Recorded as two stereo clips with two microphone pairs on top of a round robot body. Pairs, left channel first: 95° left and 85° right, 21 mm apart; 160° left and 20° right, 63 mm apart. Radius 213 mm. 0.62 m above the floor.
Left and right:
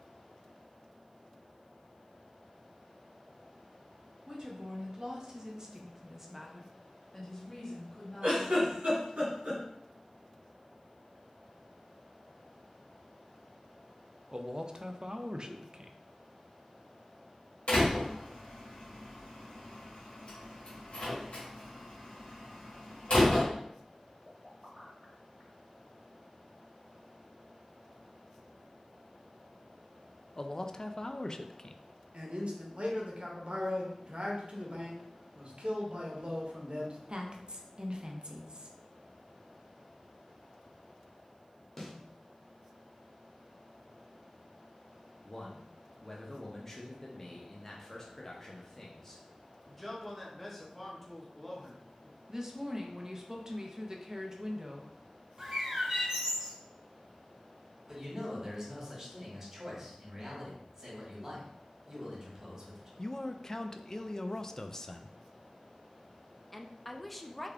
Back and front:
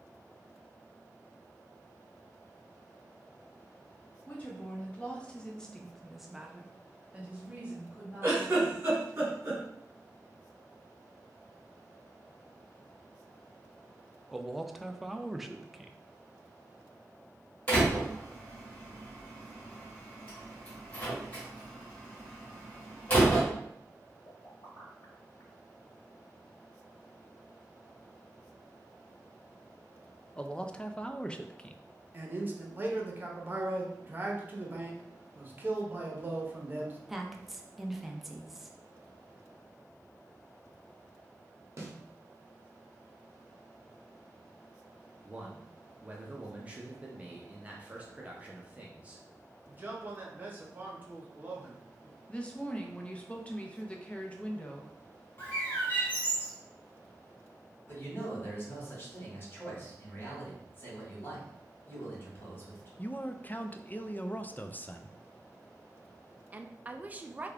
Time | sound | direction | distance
4.3 | a woman speaking | 135° right | 1.4 m
8.2 | a giggle | 75° right | 1.2 m
14.3 | a man speaking | 105° right | 0.6 m
17.7 | a door slam | 95° left | 1.8 m
24.2 | a pop | 155° right | 1.4 m
30.4 | a man speaking | 95° left | 0.5 m
32.1 | a man speaking | 75° right | 1.0 m
37.1 | a woman speaking | 105° right | 0.8 m
41.8 | a snare drum | 25° left | 0.9 m
45.2 | a man speaking | 40° left | 0.8 m
49.7 | a man speaking | 25° left | 1.4 m
52.3 | a woman speaking | 140° right | 0.9 m
55.4 | a bird | 140° right | 0.8 m
57.9 | a man speaking | 155° right | 1.7 m
63.0 | a man speaking | 125° left | 0.5 m
66.5 | a woman speaking | 25° left | 0.6 m